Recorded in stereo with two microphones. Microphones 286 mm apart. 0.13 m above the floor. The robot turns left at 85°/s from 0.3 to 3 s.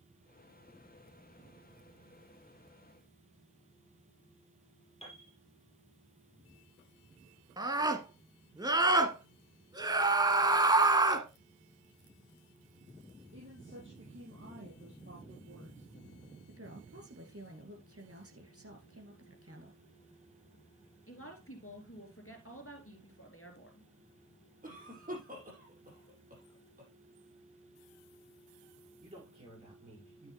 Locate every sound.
5.0 s a piano: 20° left (ahead or behind), 3.5 m
7.6 s a scream: 15° right (ahead or behind), 1.1 m
13.3 s a woman speaking: 45° right (ahead or behind), 3.5 m
16.5 s a woman speaking: 55° right (ahead or behind), 2.5 m
21.1 s a woman speaking: 50° left (ahead or behind), 2.5 m
24.6 s a cough: 30° right (ahead or behind), 5.5 m
29.0 s a man speaking: 20° right (ahead or behind), 8 m